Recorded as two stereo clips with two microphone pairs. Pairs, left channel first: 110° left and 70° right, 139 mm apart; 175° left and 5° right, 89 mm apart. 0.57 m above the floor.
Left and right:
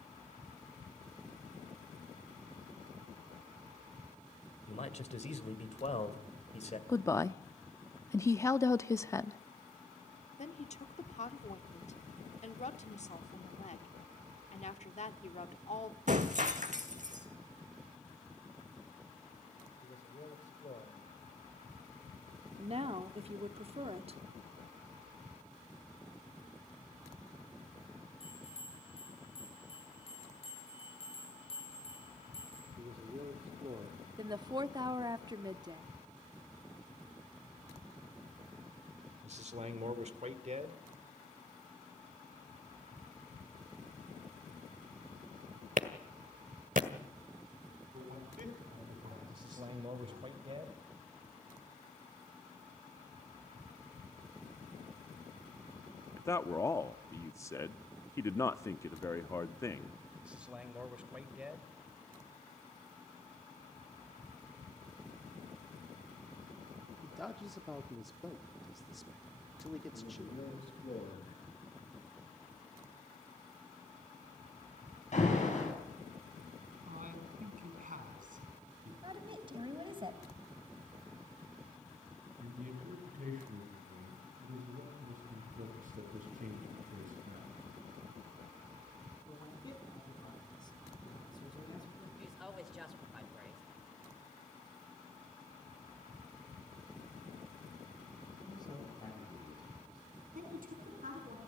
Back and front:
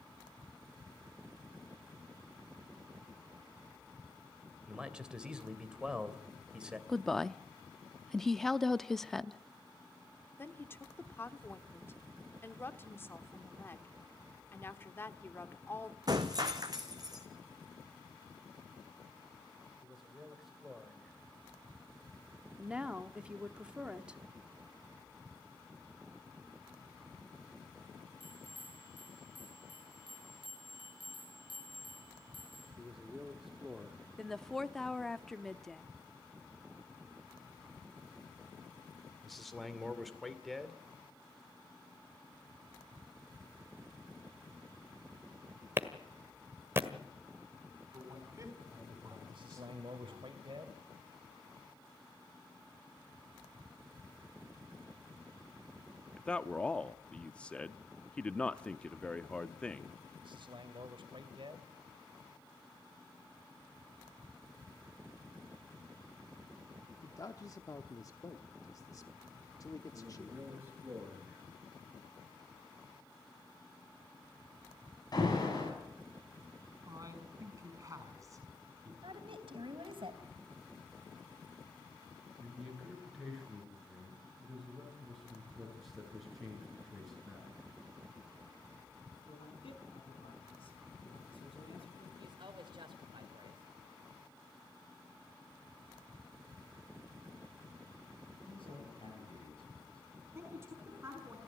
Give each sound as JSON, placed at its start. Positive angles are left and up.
{"t": 4.7, "sound": "a man speaking", "azimuth_deg": 75, "distance_m": 2.5}
{"t": 6.9, "sound": "a woman speaking", "azimuth_deg": 100, "distance_m": 0.6}
{"t": 10.4, "sound": "a woman speaking", "azimuth_deg": 120, "distance_m": 1.2}
{"t": 16.1, "sound": "breaking glass", "azimuth_deg": -45, "distance_m": 2.0}
{"t": 19.8, "sound": "a man speaking", "azimuth_deg": 85, "distance_m": 3.0}
{"t": 22.6, "sound": "a woman speaking", "azimuth_deg": -75, "distance_m": 1.0}
{"t": 28.2, "sound": "a bell", "azimuth_deg": 155, "distance_m": 7.5}
{"t": 32.8, "sound": "a man speaking", "azimuth_deg": -90, "distance_m": 1.4}
{"t": 34.2, "sound": "a woman speaking", "azimuth_deg": -105, "distance_m": 0.7}
{"t": 39.2, "sound": "a man speaking", "azimuth_deg": -95, "distance_m": 2.0}
{"t": 45.8, "sound": "a clap", "azimuth_deg": -65, "distance_m": 1.7}
{"t": 47.9, "sound": "a man speaking", "azimuth_deg": -60, "distance_m": 6.0}
{"t": 49.3, "sound": "a man speaking", "azimuth_deg": -30, "distance_m": 3.0}
{"t": 56.2, "sound": "a man speaking", "azimuth_deg": 125, "distance_m": 0.6}
{"t": 60.2, "sound": "a man speaking", "azimuth_deg": 10, "distance_m": 3.0}
{"t": 67.0, "sound": "a man speaking", "azimuth_deg": -165, "distance_m": 0.8}
{"t": 69.9, "sound": "a man speaking", "azimuth_deg": 70, "distance_m": 7.0}
{"t": 75.1, "sound": "an alarm", "azimuth_deg": 135, "distance_m": 7.0}
{"t": 76.8, "sound": "a man speaking", "azimuth_deg": -55, "distance_m": 6.5}
{"t": 79.0, "sound": "a woman speaking", "azimuth_deg": -20, "distance_m": 3.5}
{"t": 82.4, "sound": "a man speaking", "azimuth_deg": -90, "distance_m": 8.0}
{"t": 89.3, "sound": "a man speaking", "azimuth_deg": 165, "distance_m": 5.5}
{"t": 92.2, "sound": "a woman speaking", "azimuth_deg": 15, "distance_m": 2.5}
{"t": 98.5, "sound": "a man speaking", "azimuth_deg": 170, "distance_m": 7.0}
{"t": 100.3, "sound": "a woman speaking", "azimuth_deg": -65, "distance_m": 5.0}